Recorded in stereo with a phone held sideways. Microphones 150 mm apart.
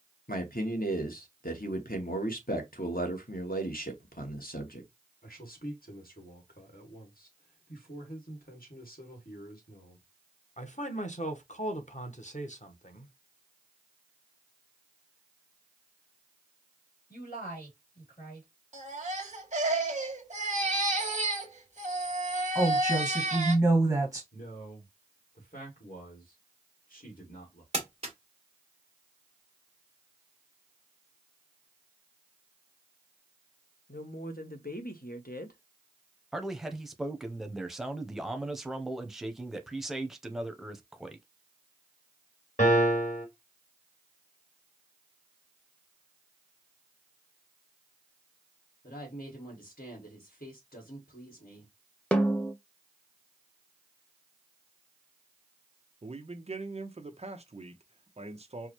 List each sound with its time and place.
0.3 s a man speaking: 75° left (ahead or behind), 1.0 m
5.2 s a man speaking: 80° left, 1.6 m
10.6 s a man speaking: 55° left (ahead or behind), 0.9 m
17.1 s a woman speaking: 80° left, 3 m
18.7 s a baby crying: 50° right (ahead or behind), 1.2 m
22.6 s a woman speaking: 20° right (ahead or behind), 1.7 m
24.3 s a man speaking: 70° left (ahead or behind), 1.8 m
27.7 s crumpling: 40° right (ahead or behind), 1.3 m
33.9 s a woman speaking: 75° left (ahead or behind), 0.7 m
36.3 s a man speaking: centre (ahead or behind), 0.6 m
42.6 s a piano: 55° left (ahead or behind), 1.6 m
48.8 s a woman speaking: 85° left, 1.3 m
52.1 s a snare drum: 5° left (ahead or behind), 0.6 m
56.0 s a man speaking: 45° right (ahead or behind), 0.7 m